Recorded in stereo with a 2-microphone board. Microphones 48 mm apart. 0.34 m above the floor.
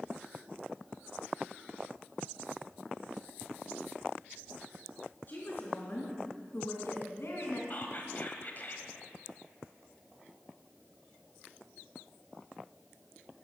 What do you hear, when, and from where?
5.3 s a woman speaking: 45° left (ahead or behind), 3.5 m; by 7.6 s 65° left (ahead or behind), 2.5 m
7.7 s whispering: 45° left (ahead or behind), 1.4 m